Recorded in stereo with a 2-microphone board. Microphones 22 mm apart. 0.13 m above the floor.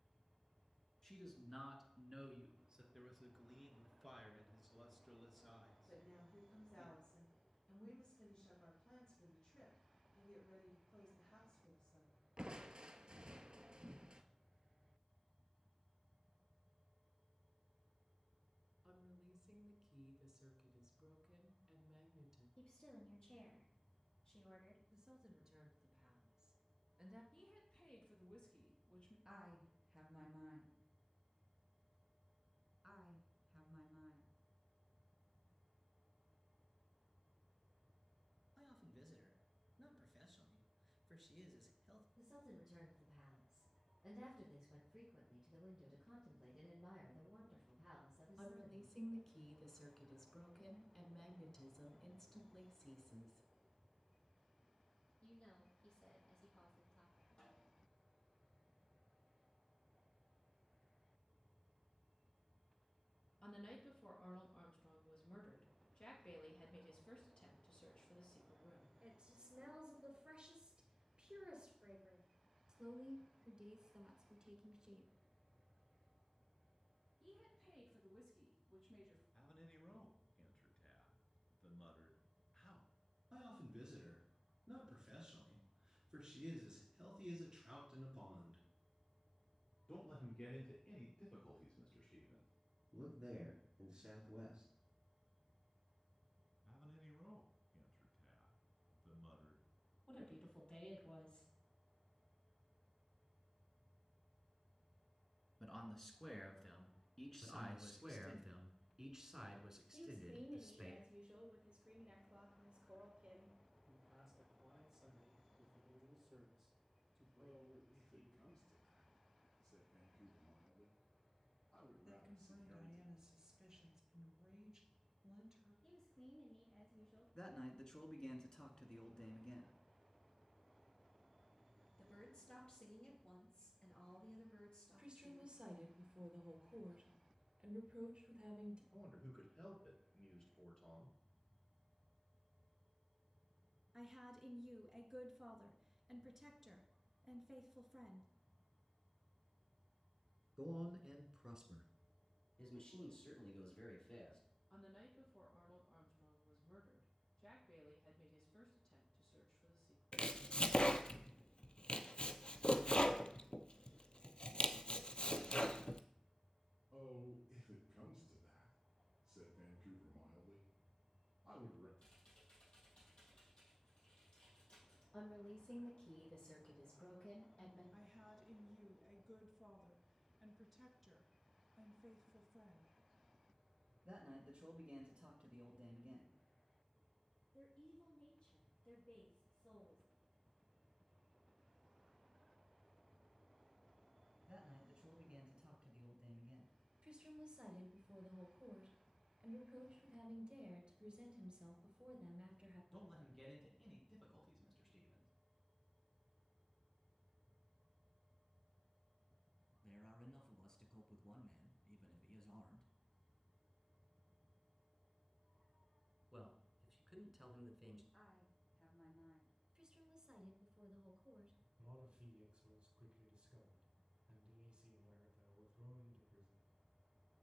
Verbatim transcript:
She does not know you. Except there was a gleam of fire in his lusterless eyes. But now here comes Allison, and we must finish up our plans for the trip and get ready to close the house for the summer. On releasing the key, the circuit is broken and magnetic. Keep still in your chair, she ordered. The Sultan returned to the palace, and after he had paid for the whiskey, which I have my mind. I have my mind. I often visit her, not professionally, for she is as healthy. The Sultan returned to the palace, and after this went frequently to the window to contemplate and admire the wonderful palace of his son. On releasing the key, the circuit is broken, and magnetism instantly ceases. You know, he said as he paused at the top. On the night before Arnold Armstrong was murdered, Jack Bailey had made his first attempt to search for the secret room. It smells of the freshest, purest fragrance. Slowly, her dazed thoughts were taking shape. He had paid for the whiskey, which Major... Haven't any room, answered Tab, then muttered, how? I often visit her, not professionally, for she is as healthy as a trout in a pond. Don't let him get into any difficulties, Mister Sheepman. Look there, in the southwest. Haven't any room, answered Tab, then muttered. What a beautiful day it was. But on the square of them, each but side was square extended. Of them, each side was extended into space. As usual, with his green neckcloth and his coral pin. We passed a quiet Sunday with the usual service to play over if he comes to that, said Vancouver mildly. I would that confirmed Diana's suspicions, and rage lent her. He was clean and neat as usual. That night, the troll began to talk to the old dame again. The birds stopped singing at once, and all the other birds stopped singing. Tristram was cited before the whole court, and reproached with having... I wonder who could help it, mused poor Tom. I had in you a good father, and protector, and faithful friend. Go on and prosper. His machine certainly goes very fast. On the night before Arnold Armstrong was murdered, Jack Bailey had made his first attempt to search for the secret. Oh, if it comes to that, said Vancouver mildly, I would rip. On releasing the key, the circuit is broken, and ben- I had in you a good father, and protector, and faithful friend. That night, the troll began to talk to the old dame again. Their evil nature, their base souls. That night, the troll began to talk to the old dame again. Tristram was cited before the whole court, and reproached with having dared to present himself before them after having... Don't let him get into any difficulties, Mister Stevens. There are enough of us to cope with one man, even if he is armed. Well, if you couldn't tell him the things... I have my mind. Tristram was cited before the whole court. Lot of Felix was quickly discovered, and Daisy and Werther were thrown into prison.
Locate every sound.
1.0 s a man speaking: 25° left (ahead or behind), 1.9 m; by 2.8 s 40° right (ahead or behind), 2 m
2.9 s a man speaking: 5° left (ahead or behind), 1.5 m
5.9 s a woman speaking: 55° left (ahead or behind), 4 m
12.4 s crushing: 50° right (ahead or behind), 0.6 m
18.8 s a woman speaking: 25° right (ahead or behind), 1.6 m
22.6 s a woman speaking: 55° left (ahead or behind), 3 m
24.9 s a woman speaking: 20° right (ahead or behind), 1.8 m
27.3 s a woman speaking: 60° left (ahead or behind), 2.5 m
29.2 s a woman speaking: 15° right (ahead or behind), 2.5 m
32.8 s a woman speaking: 15° right (ahead or behind), 1.3 m
38.6 s a man speaking: 10° left (ahead or behind), 1.6 m
42.2 s a woman speaking: 15° left (ahead or behind), 4 m
48.4 s a woman speaking: 15° left (ahead or behind), 1.4 m
55.2 s a woman speaking: 65° left (ahead or behind), 4.5 m
57.4 s a snare drum: 50° left (ahead or behind), 4.5 m
63.4 s a woman speaking: 60° left (ahead or behind), 2.5 m
69.0 s a woman speaking: 45° right (ahead or behind), 3 m
72.7 s a woman speaking: 35° right (ahead or behind), 1.6 m
77.2 s a woman speaking: 5° left (ahead or behind), 5.5 m
79.3 s a man speaking: 45° left (ahead or behind), 1.5 m
83.3 s a man speaking: 30° right (ahead or behind), 2.5 m
89.9 s a man speaking: 55° left (ahead or behind), 2.5 m
92.9 s a man speaking: 25° right (ahead or behind), 2.5 m
96.7 s a man speaking: 10° left (ahead or behind), 1.4 m
100.1 s a woman speaking: 60° left (ahead or behind), 4 m
105.6 s a man speaking: 20° left (ahead or behind), 1.5 m
107.4 s a man speaking: 25° right (ahead or behind), 1.5 m
109.9 s a woman speaking: 50° right (ahead or behind), 1.7 m
113.9 s a man speaking: 5° left (ahead or behind), 4.5 m
117.4 s a man speaking: 45° left (ahead or behind), 5 m
122.0 s a woman speaking: 20° right (ahead or behind), 2.5 m
125.8 s a woman speaking: 25° left (ahead or behind), 1.3 m
127.3 s a man speaking: 35° left (ahead or behind), 1.3 m
132.0 s a woman speaking: 55° left (ahead or behind), 3 m
135.0 s a woman speaking: 50° right (ahead or behind), 2.5 m
138.9 s a man speaking: 45° left (ahead or behind), 3 m
143.9 s a woman speaking: 10° right (ahead or behind), 1.7 m
150.6 s a man speaking: 30° right (ahead or behind), 1.1 m
152.6 s a man speaking: 65° left (ahead or behind), 2.5 m
154.7 s a woman speaking: 35° left (ahead or behind), 5 m
160.1 s chopping: 55° left (ahead or behind), 0.5 m
166.9 s a man speaking: 15° right (ahead or behind), 3.5 m
172.0 s typing on a keyboard: 65° left (ahead or behind), 3 m
175.1 s a woman speaking: 60° left (ahead or behind), 4.5 m
177.9 s a woman speaking: centre (ahead or behind), 1.9 m
184.1 s a man speaking: 55° right (ahead or behind), 2.5 m
187.5 s a woman speaking: 60° left (ahead or behind), 3 m
194.5 s a man speaking: 55° right (ahead or behind), 3 m
197.0 s a woman speaking: 50° right (ahead or behind), 2 m
202.9 s a man speaking: 10° left (ahead or behind), 4 m
209.8 s a man speaking: 35° left (ahead or behind), 1.8 m
216.3 s a man speaking: 10° right (ahead or behind), 1.1 m
218.1 s a woman speaking: 45° left (ahead or behind), 4.5 m
219.8 s a woman speaking: 35° right (ahead or behind), 1.4 m
221.8 s a man speaking: 55° right (ahead or behind), 3 m